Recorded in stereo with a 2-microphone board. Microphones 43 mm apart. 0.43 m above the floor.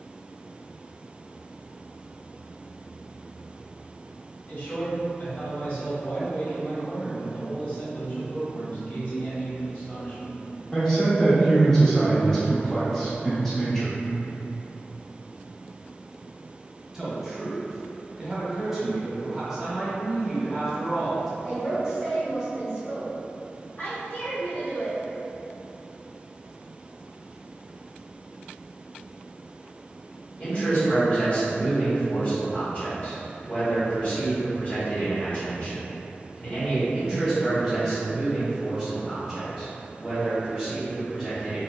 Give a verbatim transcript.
In short, I found myself wide awake in my corner with a whole assemblage of bookworms gazing at me with astonishment. I've said that human society is complex in its nature. Tell the truth. It had occurred to me that perhaps I might read after all. I wrote study most in school. I dare you to do it. Interest represents the moving force of an object, whether perceived or projected in imagination. In any interest represents the moving force of an object, whether perceived or projected in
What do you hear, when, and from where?
4.5 s a man speaking: 40° left (ahead or behind), 1.9 m
10.7 s a man speaking: 10° left (ahead or behind), 0.9 m
16.9 s a man speaking: 10° right (ahead or behind), 1.0 m
21.4 s a woman speaking: 10° right (ahead or behind), 1.8 m
23.8 s a woman speaking: 40° left (ahead or behind), 1.9 m
30.4 s a man speaking: 40° left (ahead or behind), 1.6 m
36.9 s a man speaking: centre (ahead or behind), 1.5 m